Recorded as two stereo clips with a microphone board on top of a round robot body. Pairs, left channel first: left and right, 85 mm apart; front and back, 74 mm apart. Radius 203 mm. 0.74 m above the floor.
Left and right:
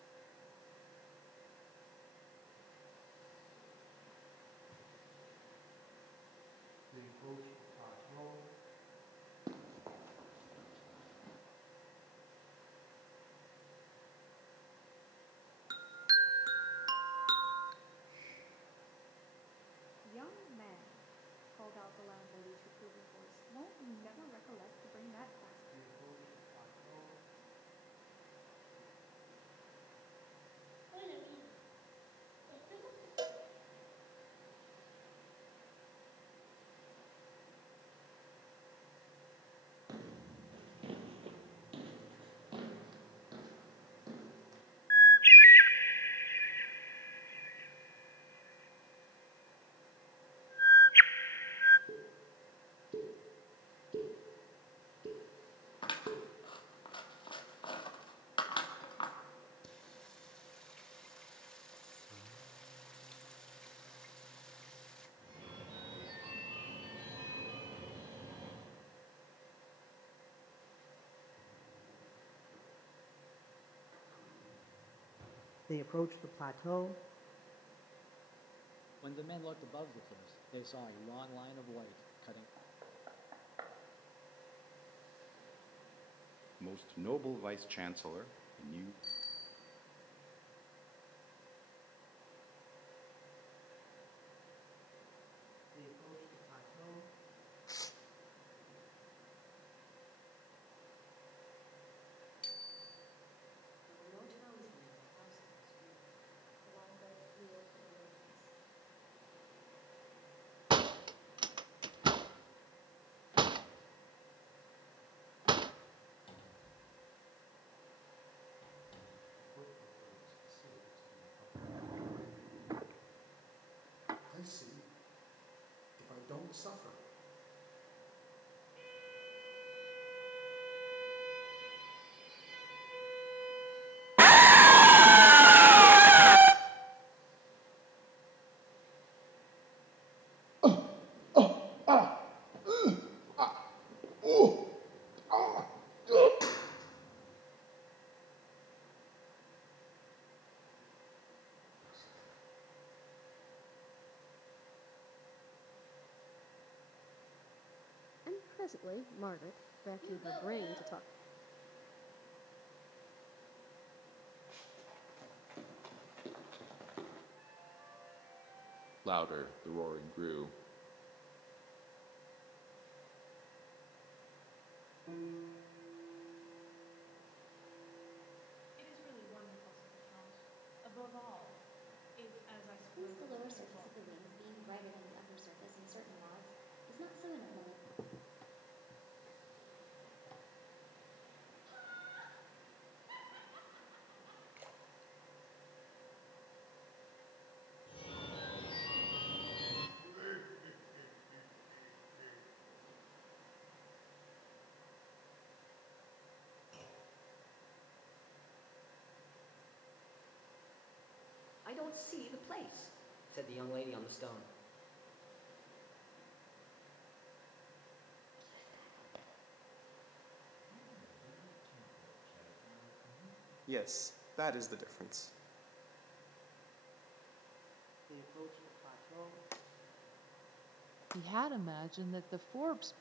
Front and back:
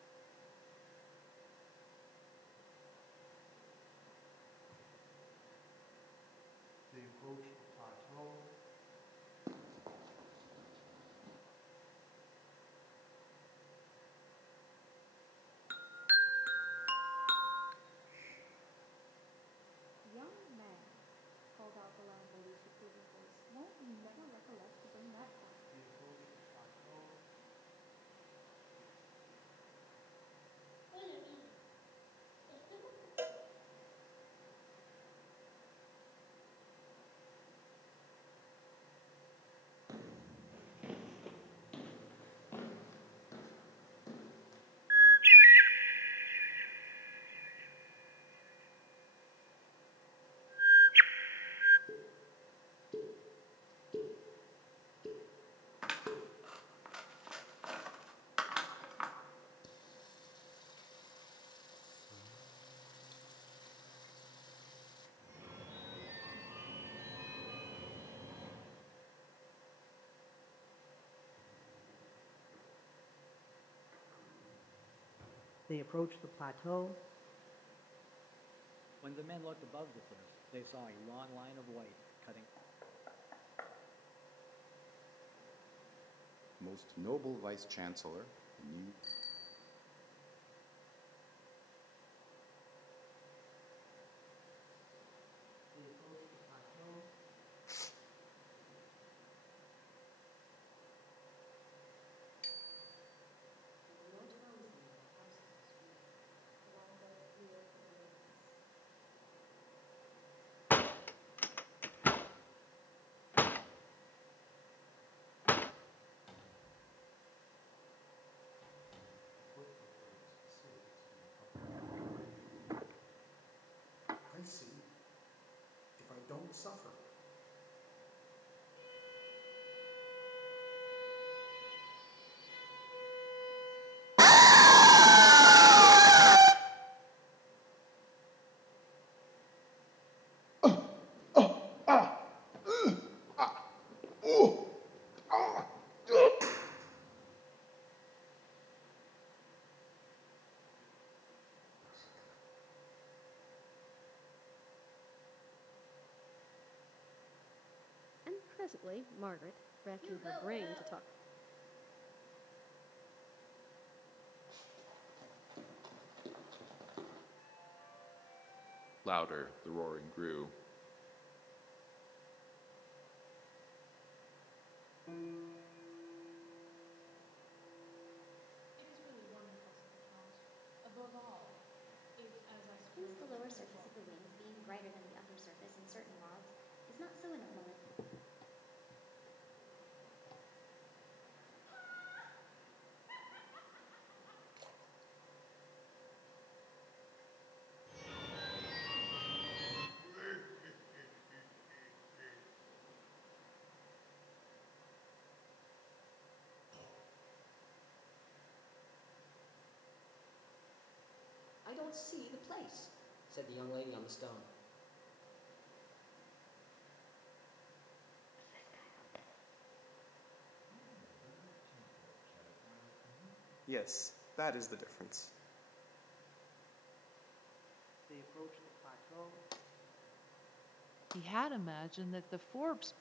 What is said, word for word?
The approach plateau. Young man, called out the landlady to prudent voice. No, you never recollect to bring that basket. The approach plateau. They approached the plateau. When the men looked above the cliffs, they saw a long line of white cutting. Most noble Vice Chancellor, the new... They approached the plateau. I see. If I don't suffer. Presently, Margaret, racking her brain to talk. Louder, the roaring grew. It is really one impossible count. Above all, if, as I suppose... Since the lower surface of the ring, being brighter than the upper surface in certain laws, is not so in other laws. I don't see the place, said the young lady on the stone. Yes, that is the difference. They approached the plateau. He had imagined that the Forbes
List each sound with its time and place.
4.7 s knocking: 55° left, 9 m
6.9 s a man speaking: 100° right, 6.5 m
9.5 s running footsteps: 135° right, 1.6 m; by 11.4 s 170° left, 1.9 m
15.7 s a chime: 120° right, 1.5 m
17.8 s a hiss: 125° right, 3 m
20.0 s a woman speaking: 175° left, 2.5 m
25.7 s a man speaking: 125° right, 6 m
30.9 s a child speaking: 25° right, 5 m
33.2 s a cowbell: 120° right, 1.4 m
39.9 s footsteps: 140° right, 1.7 m; by 44.6 s 40° right, 3.5 m
44.9 s a bird: 140° left, 0.6 m
51.9 s a pop: 85° right, 8 m
55.8 s scissors: 100° left, 2.5 m
59.6 s singing: 10° left, 2.0 m
65.2 s a phone ringing: 125° right, 6.5 m
71.4 s a drawer: 125° right, 5.5 m
75.7 s a man speaking: 50° left, 1.1 m
79.0 s a man speaking: 120° left, 1.2 m
82.6 s knocking: 50° right, 2.5 m
86.6 s a man speaking: 160° right, 1.6 m
89.0 s a bicycle bell: 45° left, 3 m
95.7 s a man speaking: 150° right, 9.5 m
97.7 s tearing paper: 45° left, 1.2 m
102.4 s a bicycle bell: 75° left, 2.5 m
103.9 s a woman speaking: 175° right, 7 m
106.7 s a woman speaking: straight behind, 3 m
110.7 s a door slam: 65° right, 0.6 m
116.3 s a cupboard door: 85° left, 5 m
119.4 s a man speaking: 45° right, 6.5 m
121.5 s a drawer: 140° right, 1.0 m
124.3 s a man speaking: 55° right, 5.5 m
128.8 s a violin: 5° right, 3 m
134.2 s a scream: 155° right, 1.4 m
140.6 s a shout: 90° right, 1.1 m
146.4 s a clap: 130° left, 1.3 m
151.8 s whispering: 135° right, 2.5 m
158.3 s a woman speaking: 110° left, 0.8 m
160.0 s a child speaking: 105° left, 2.5 m
164.5 s running footsteps: 155° right, 9.5 m
167.3 s a flute: 20° right, 8 m
169.1 s a man speaking: 75° right, 1.3 m
175.1 s a piano: 60° right, 4.5 m
178.8 s a woman speaking: 165° left, 5 m
183.0 s a woman speaking: 75° right, 4 m
187.8 s a crack: 15° left, 0.8 m
191.7 s laughter: 60° right, 4.5 m
194.6 s a splash: 160° right, 2 m
197.9 s a phone ringing: 90° left, 2.5 m
200.0 s laughter: 90° right, 5.5 m
206.7 s a clunk: 175° right, 8 m
211.7 s a man speaking: 20° left, 3.5 m
218.4 s whispering: 65° right, 2 m
220.7 s a man speaking: 120° right, 4 m
223.7 s a man speaking: 45° right, 1.6 m
228.1 s a man speaking: 70° right, 2.5 m
229.5 s a drawer: 25° left, 0.5 m
231.1 s a woman speaking: 80° right, 0.8 m